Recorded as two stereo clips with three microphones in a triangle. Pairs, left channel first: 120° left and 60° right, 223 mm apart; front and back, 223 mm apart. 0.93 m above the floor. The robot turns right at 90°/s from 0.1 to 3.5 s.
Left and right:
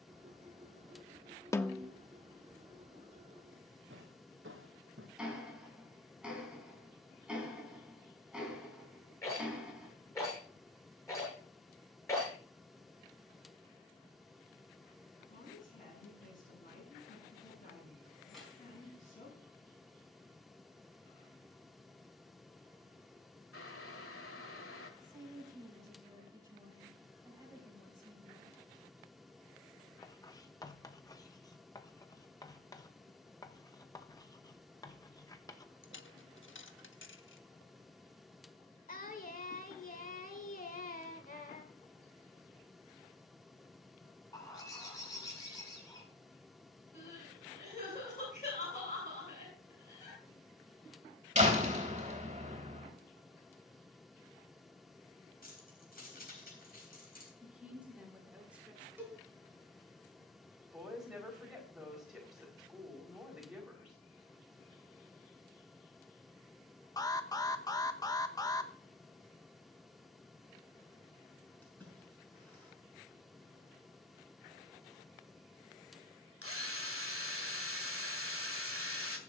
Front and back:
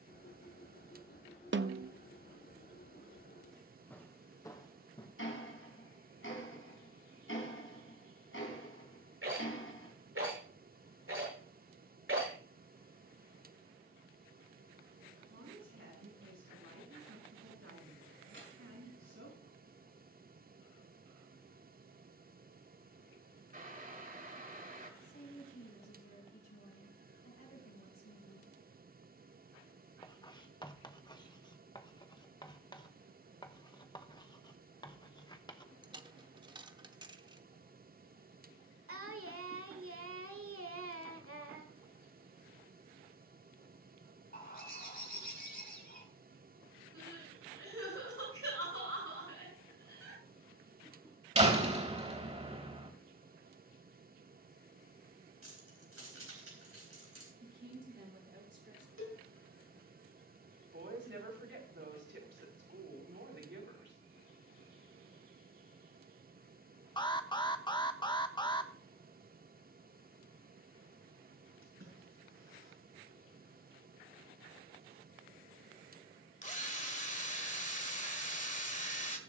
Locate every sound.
1.5 s a snare drum: 165° right, 0.6 m; by 1.9 s 125° right, 0.6 m
3.5 s footsteps: 85° right, 2 m; by 5.1 s 65° right, 2 m
5.2 s ticking: 25° left, 3.5 m
9.2 s a rattle: 160° right, 9 m
15.2 s a woman speaking: 175° left, 9.5 m
18.3 s keys jangling: 150° right, 5 m
23.5 s boiling: 130° left, 1.6 m
25.0 s a woman speaking: 15° left, 6 m
30.0 s writing: 60° left, 0.9 m
35.8 s a dropped coin: 110° left, 0.8 m
38.9 s singing: 170° left, 1.5 m
44.3 s a bird: 45° left, 6 m
46.9 s crying: 175° left, 9 m
51.4 s a door slam: 120° right, 3.5 m
55.4 s keys jangling: 170° left, 4 m
57.4 s a woman speaking: 145° right, 3.5 m
59.0 s a cowbell: 20° left, 3 m
60.7 s a woman speaking: 150° right, 5 m
67.0 s an alarm: 60° left, 1.0 m
71.6 s a splash: 160° right, 5.5 m
76.4 s a drill: 55° right, 1.7 m